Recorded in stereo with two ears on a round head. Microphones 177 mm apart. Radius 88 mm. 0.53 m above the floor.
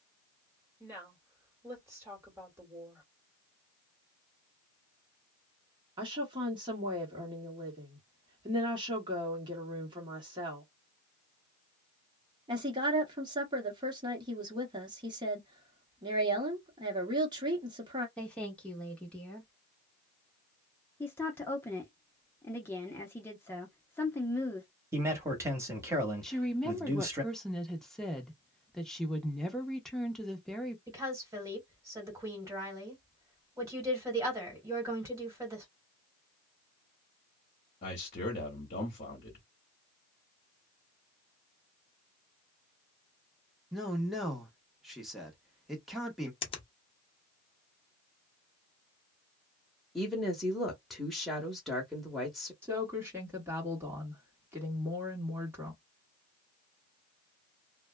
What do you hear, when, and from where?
0.8 s a woman speaking: 15° right (ahead or behind), 1.7 m
6.0 s a woman speaking: 25° right (ahead or behind), 1.1 m
12.5 s a woman speaking: 20° right (ahead or behind), 1.0 m
18.2 s a woman speaking: 5° left (ahead or behind), 0.9 m
21.0 s a woman speaking: 10° left (ahead or behind), 0.7 m
24.9 s a man speaking: 15° right (ahead or behind), 1.0 m
26.2 s a woman speaking: 5° left (ahead or behind), 0.7 m
30.9 s a woman speaking: 15° right (ahead or behind), 1.7 m
37.8 s a man speaking: 35° left (ahead or behind), 1.2 m
43.7 s a man speaking: centre (ahead or behind), 0.9 m
46.4 s a finger snap: 30° left (ahead or behind), 0.7 m
50.0 s a woman speaking: centre (ahead or behind), 0.8 m
52.6 s a woman speaking: 10° right (ahead or behind), 1.4 m